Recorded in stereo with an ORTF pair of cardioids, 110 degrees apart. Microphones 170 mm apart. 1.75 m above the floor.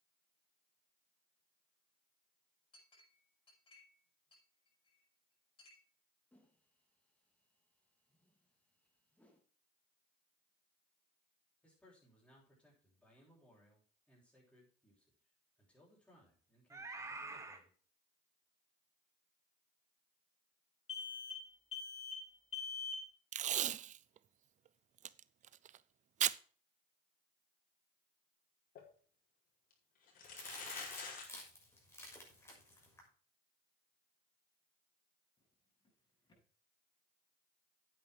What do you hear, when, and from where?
2.7 s a clink: 30° left, 8.5 m
6.3 s a whoosh: 10° left, 3 m
11.6 s a man speaking: 10° left, 7.5 m
16.7 s a scream: 15° right, 1.0 m
20.9 s an alarm: 35° left, 3.5 m
23.3 s tape being pulled: 50° right, 0.5 m
28.8 s crumpling: 55° left, 5 m
30.2 s a crack: 15° left, 6.5 m
35.4 s a drawer: 25° left, 8 m